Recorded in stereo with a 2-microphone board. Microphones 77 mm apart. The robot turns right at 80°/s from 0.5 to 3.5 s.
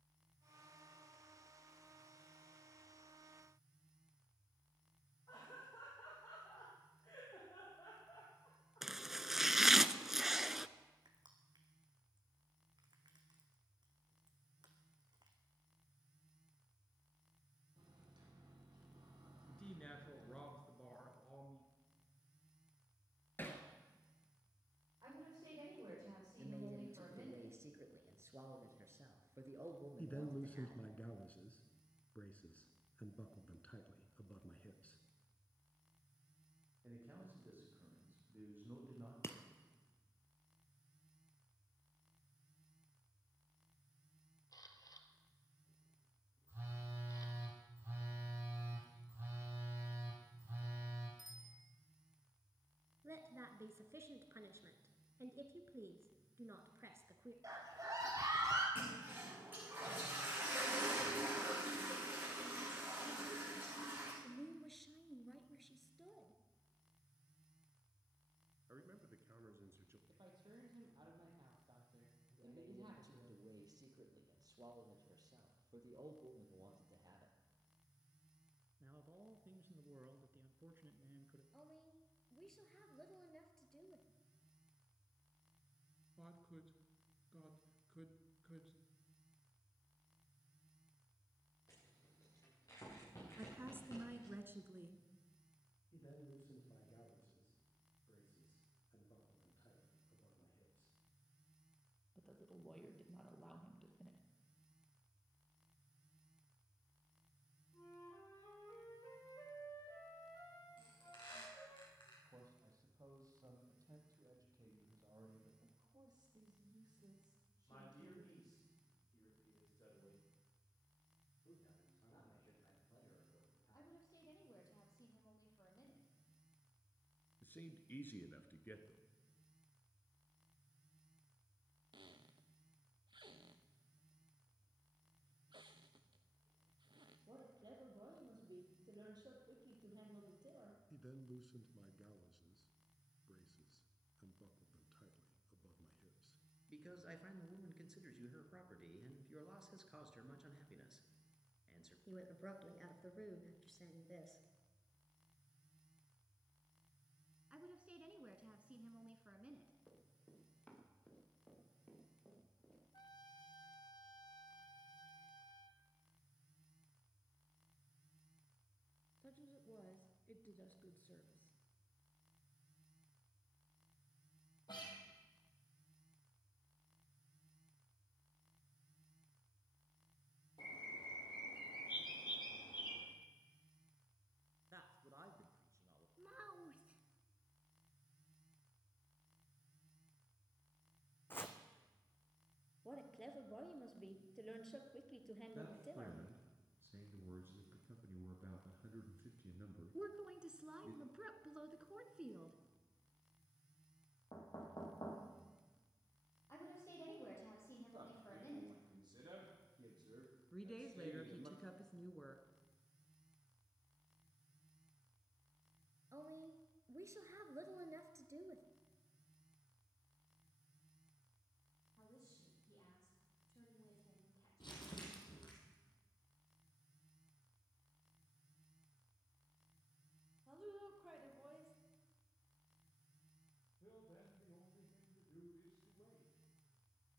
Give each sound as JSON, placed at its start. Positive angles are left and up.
{"t": 5.3, "sound": "laughter", "side_deg": 55, "distance_m": 5.5}
{"t": 8.8, "sound": "chopping", "side_deg": -5, "distance_m": 0.5}
{"t": 11.1, "sound": "crushing", "side_deg": -70, "distance_m": 2.0}
{"t": 17.8, "sound": "a microwave", "side_deg": -75, "distance_m": 5.0}
{"t": 19.5, "sound": "a woman speaking", "side_deg": 15, "distance_m": 1.8}
{"t": 23.4, "sound": "hammering", "side_deg": 25, "distance_m": 2.0}
{"t": 25.0, "sound": "a woman speaking", "side_deg": -55, "distance_m": 8.5}
{"t": 26.4, "sound": "a man speaking", "side_deg": -35, "distance_m": 2.5}
{"t": 30.0, "sound": "a man speaking", "side_deg": 20, "distance_m": 1.1}
{"t": 36.8, "sound": "a man speaking", "side_deg": -25, "distance_m": 5.5}
{"t": 39.2, "sound": "breaking glass", "side_deg": 35, "distance_m": 1.3}
{"t": 44.5, "sound": "a camera shutter", "side_deg": 50, "distance_m": 1.4}
{"t": 46.5, "sound": "a phone buzzing", "side_deg": -30, "distance_m": 5.0}
{"t": 51.2, "sound": "a bicycle bell", "side_deg": -70, "distance_m": 4.5}
{"t": 53.0, "sound": "a woman speaking", "side_deg": -35, "distance_m": 1.5}
{"t": 57.4, "sound": "a scream", "side_deg": -45, "distance_m": 2.5}
{"t": 58.8, "sound": "a toilet flushing", "side_deg": -25, "distance_m": 9.5}
{"t": 64.2, "sound": "a woman speaking", "side_deg": 0, "distance_m": 1.6}
{"t": 68.7, "sound": "a man speaking", "side_deg": -35, "distance_m": 1.3}
{"t": 70.1, "sound": "a man speaking", "side_deg": -75, "distance_m": 3.5}
{"t": 72.4, "sound": "a man speaking", "side_deg": -55, "distance_m": 3.0}
{"t": 78.8, "sound": "a man speaking", "side_deg": -30, "distance_m": 1.3}
{"t": 81.5, "sound": "a woman speaking", "side_deg": 5, "distance_m": 2.0}
{"t": 86.2, "sound": "a woman speaking", "side_deg": -5, "distance_m": 1.9}
{"t": 91.7, "sound": "a rattle", "side_deg": 45, "distance_m": 9.0}
{"t": 93.4, "sound": "a woman speaking", "side_deg": -30, "distance_m": 1.3}
{"t": 95.9, "sound": "a man speaking", "side_deg": 80, "distance_m": 7.0}
{"t": 102.2, "sound": "a woman speaking", "side_deg": 10, "distance_m": 2.5}
{"t": 107.7, "sound": "a flute", "side_deg": 40, "distance_m": 10.0}
{"t": 110.8, "sound": "a squeak", "side_deg": 85, "distance_m": 7.5}
{"t": 112.2, "sound": "a man speaking", "side_deg": -50, "distance_m": 3.5}
{"t": 115.6, "sound": "a woman speaking", "side_deg": -60, "distance_m": 7.0}
{"t": 117.7, "sound": "a man speaking", "side_deg": 50, "distance_m": 7.5}
{"t": 121.4, "sound": "a man speaking", "side_deg": 85, "distance_m": 9.5}
{"t": 123.7, "sound": "a woman speaking", "side_deg": 45, "distance_m": 3.5}
{"t": 127.4, "sound": "a man speaking", "side_deg": 25, "distance_m": 1.4}
{"t": 131.9, "sound": "a squeak", "side_deg": -80, "distance_m": 1.1}
{"t": 137.3, "sound": "a woman speaking", "side_deg": -60, "distance_m": 3.5}
{"t": 140.9, "sound": "a man speaking", "side_deg": 0, "distance_m": 1.2}
{"t": 146.7, "sound": "a man speaking", "side_deg": -5, "distance_m": 1.9}
{"t": 152.1, "sound": "a woman speaking", "side_deg": 5, "distance_m": 1.9}
{"t": 157.5, "sound": "a woman speaking", "side_deg": -15, "distance_m": 1.1}
{"t": 159.9, "sound": "running footsteps", "side_deg": 20, "distance_m": 4.0}
{"t": 162.9, "sound": "a trumpet", "side_deg": 70, "distance_m": 0.9}
{"t": 169.2, "sound": "a woman speaking", "side_deg": 20, "distance_m": 1.6}
{"t": 174.7, "sound": "a guitar", "side_deg": 65, "distance_m": 4.0}
{"t": 180.6, "sound": "a bird", "side_deg": 70, "distance_m": 2.5}
{"t": 184.7, "sound": "a man speaking", "side_deg": -40, "distance_m": 1.5}
{"t": 186.2, "sound": "a child speaking", "side_deg": -20, "distance_m": 0.9}
{"t": 191.3, "sound": "chopping", "side_deg": 25, "distance_m": 1.3}
{"t": 192.8, "sound": "a woman speaking", "side_deg": 5, "distance_m": 2.5}
{"t": 195.5, "sound": "a man speaking", "side_deg": -30, "distance_m": 1.8}
{"t": 199.9, "sound": "a woman speaking", "side_deg": -10, "distance_m": 1.4}
{"t": 204.3, "sound": "knocking", "side_deg": 75, "distance_m": 5.5}
{"t": 206.5, "sound": "a woman speaking", "side_deg": 35, "distance_m": 5.5}
{"t": 207.9, "sound": "a man speaking", "side_deg": -75, "distance_m": 6.0}
{"t": 210.5, "sound": "a woman speaking", "side_deg": 5, "distance_m": 1.0}
{"t": 216.1, "sound": "a woman speaking", "side_deg": -40, "distance_m": 1.6}
{"t": 222.0, "sound": "a woman speaking", "side_deg": 60, "distance_m": 7.5}
{"t": 224.6, "sound": "crumpling", "side_deg": 75, "distance_m": 3.5}
{"t": 230.5, "sound": "a woman speaking", "side_deg": -5, "distance_m": 3.5}
{"t": 233.8, "sound": "a man speaking", "side_deg": 75, "distance_m": 5.0}